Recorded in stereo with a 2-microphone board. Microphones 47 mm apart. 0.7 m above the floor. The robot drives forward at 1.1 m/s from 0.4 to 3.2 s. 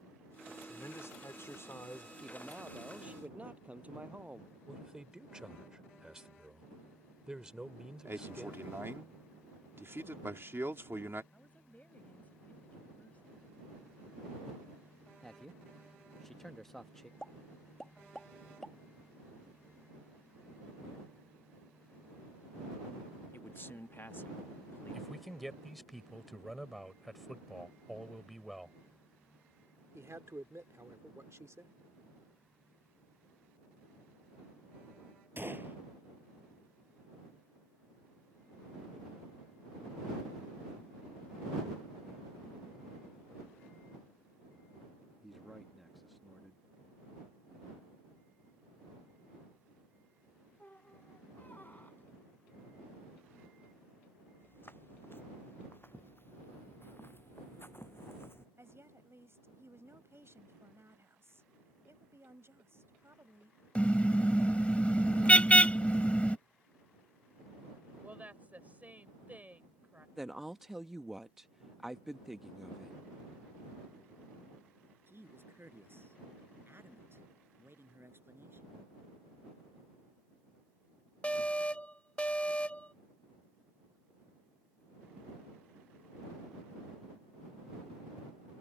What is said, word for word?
Tremendous exercise. Even now, though, she would not come to my home. What if they do charge? Asked the girl. There is no means of eighteen forty-nine. Defeated by Shields for United... Have you? She turned her soft cheek. It would soon pass you. If we can get these people to run about at football, all will be well. He had to admit, however, what she said. He's right, Nexus snorted. As yet, at least, he was no patient for an outhouse. It would be unjust, probably. Well, that's the same thing, correct? Then I'll tell you what. I've been thinking of it. He was courteous, adamant, waiting her explanation.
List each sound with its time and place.
0.5 s a man speaking: 60° left (ahead or behind)
2.2 s a man speaking: 30° right (ahead or behind)
4.7 s a man speaking: 15° right (ahead or behind)
8.1 s a man speaking: 55° right (ahead or behind)
11.3 s a woman speaking: 30° left (ahead or behind)
15.2 s a man speaking: 10° left (ahead or behind)
17.2 s a pop: 10° left (ahead or behind)
23.3 s a man speaking: 45° left (ahead or behind)
24.9 s a man speaking: 5° left (ahead or behind)
29.9 s a man speaking: 75° right (ahead or behind)
35.4 s a gunshot: 45° right (ahead or behind)
45.2 s a man speaking: centre (ahead or behind)
50.6 s a squeak: 40° left (ahead or behind)
54.4 s footsteps: 45° left (ahead or behind); by 58.5 s 55° left (ahead or behind)
58.6 s a woman speaking: 65° right (ahead or behind)
63.8 s a car horn: 25° left (ahead or behind)
68.0 s a woman speaking: 35° right (ahead or behind)
70.2 s a woman speaking: 5° right (ahead or behind)
75.1 s a man speaking: 55° right (ahead or behind)
81.2 s an alarm: 25° left (ahead or behind)